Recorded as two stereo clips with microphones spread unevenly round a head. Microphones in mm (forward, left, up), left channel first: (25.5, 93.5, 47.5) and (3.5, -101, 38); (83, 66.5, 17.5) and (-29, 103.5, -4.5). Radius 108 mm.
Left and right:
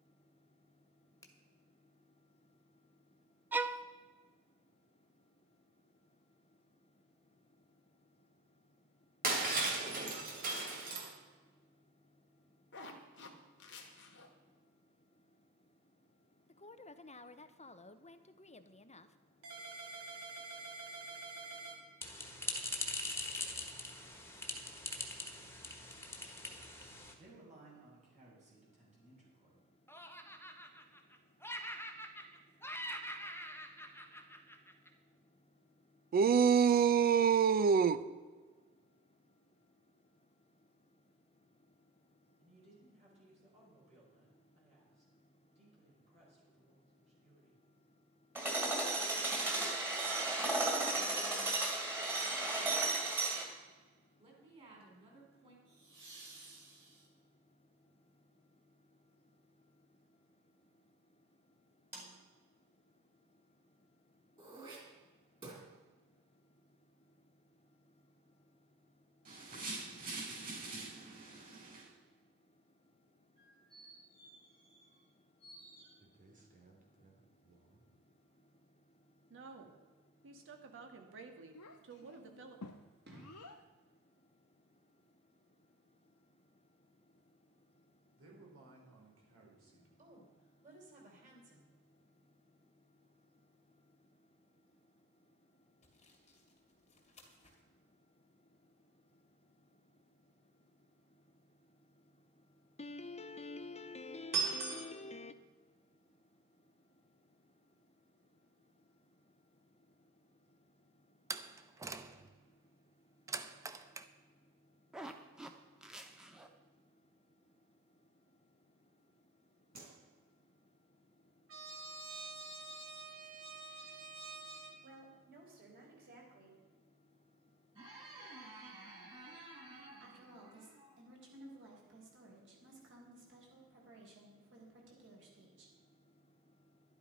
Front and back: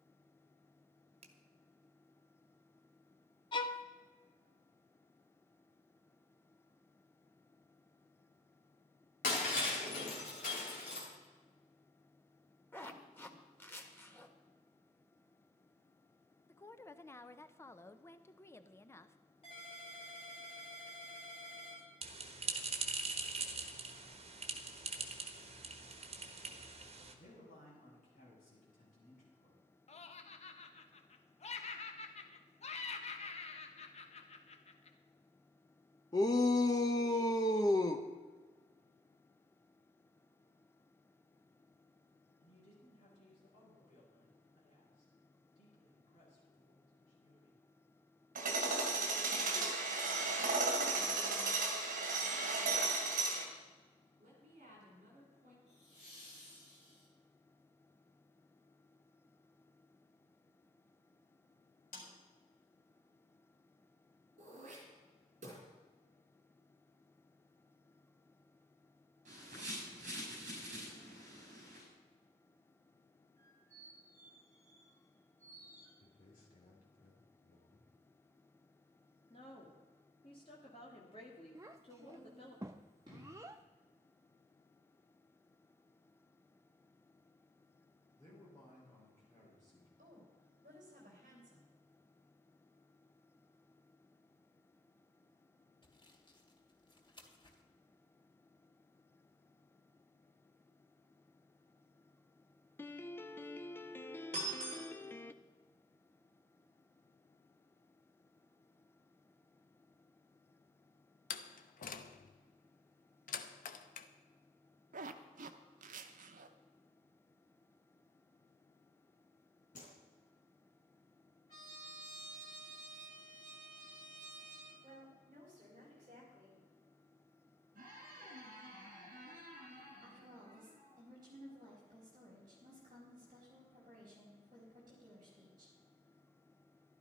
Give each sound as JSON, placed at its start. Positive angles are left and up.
{"t": 1.2, "sound": "a finger snap", "azimuth_deg": 160, "distance_m": 1.4}
{"t": 3.5, "sound": "a violin", "azimuth_deg": -30, "distance_m": 0.6}
{"t": 9.2, "sound": "breaking glass", "azimuth_deg": -50, "distance_m": 3.0}
{"t": 12.7, "sound": "a zipper", "azimuth_deg": 55, "distance_m": 1.6}
{"t": 16.5, "sound": "a woman speaking", "azimuth_deg": 50, "distance_m": 0.8}
{"t": 19.4, "sound": "a ringtone", "azimuth_deg": -85, "distance_m": 3.0}
{"t": 22.0, "sound": "a bell", "azimuth_deg": 160, "distance_m": 1.4}
{"t": 27.2, "sound": "a man speaking", "azimuth_deg": -40, "distance_m": 5.5}
{"t": 29.9, "sound": "laughter", "azimuth_deg": 5, "distance_m": 1.2}
{"t": 36.1, "sound": "a shout", "azimuth_deg": -85, "distance_m": 0.6}
{"t": 42.4, "sound": "a woman speaking", "azimuth_deg": -40, "distance_m": 5.5}
{"t": 48.4, "sound": "hammering", "azimuth_deg": -175, "distance_m": 1.9}
{"t": 54.2, "sound": "a woman speaking", "azimuth_deg": -160, "distance_m": 4.0}
{"t": 55.6, "sound": "laughter", "azimuth_deg": -90, "distance_m": 5.0}
{"t": 61.9, "sound": "a snare drum", "azimuth_deg": -15, "distance_m": 4.5}
{"t": 64.4, "sound": "throat clearing", "azimuth_deg": -165, "distance_m": 3.5}
{"t": 69.2, "sound": "a bird", "azimuth_deg": -145, "distance_m": 7.0}
{"t": 73.4, "sound": "a squeak", "azimuth_deg": -150, "distance_m": 6.0}
{"t": 76.0, "sound": "a man speaking", "azimuth_deg": -45, "distance_m": 3.0}
{"t": 79.3, "sound": "a woman speaking", "azimuth_deg": -85, "distance_m": 2.0}
{"t": 81.5, "sound": "a child speaking", "azimuth_deg": 90, "distance_m": 0.5}
{"t": 83.1, "sound": "an explosion", "azimuth_deg": -135, "distance_m": 3.5}
{"t": 88.2, "sound": "a man speaking", "azimuth_deg": -95, "distance_m": 4.5}
{"t": 90.0, "sound": "a woman speaking", "azimuth_deg": -150, "distance_m": 3.5}
{"t": 95.8, "sound": "sawing", "azimuth_deg": 25, "distance_m": 3.0}
{"t": 102.8, "sound": "a piano", "azimuth_deg": 55, "distance_m": 0.6}
{"t": 104.3, "sound": "breaking glass", "azimuth_deg": -140, "distance_m": 2.5}
{"t": 111.3, "sound": "a door slam", "azimuth_deg": -20, "distance_m": 0.8}
{"t": 114.9, "sound": "a zipper", "azimuth_deg": 175, "distance_m": 0.7}
{"t": 119.8, "sound": "a whoosh", "azimuth_deg": -50, "distance_m": 4.0}
{"t": 121.5, "sound": "a trumpet", "azimuth_deg": -95, "distance_m": 2.5}
{"t": 124.8, "sound": "a woman speaking", "azimuth_deg": -140, "distance_m": 4.0}
{"t": 127.8, "sound": "a squeak", "azimuth_deg": -165, "distance_m": 3.0}
{"t": 130.0, "sound": "a woman speaking", "azimuth_deg": -125, "distance_m": 4.5}